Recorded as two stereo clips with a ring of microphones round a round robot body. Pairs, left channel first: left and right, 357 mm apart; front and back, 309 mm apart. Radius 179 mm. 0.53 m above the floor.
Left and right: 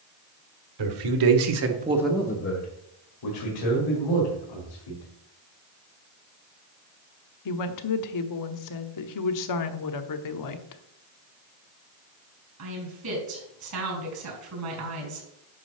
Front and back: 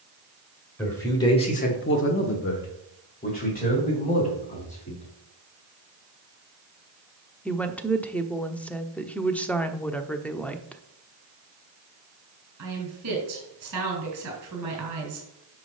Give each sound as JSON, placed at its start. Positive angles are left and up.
{"t": 0.8, "sound": "a man speaking", "azimuth_deg": -85, "distance_m": 1.9}
{"t": 7.5, "sound": "a woman speaking", "azimuth_deg": 85, "distance_m": 1.0}
{"t": 12.6, "sound": "a woman speaking", "azimuth_deg": -135, "distance_m": 4.0}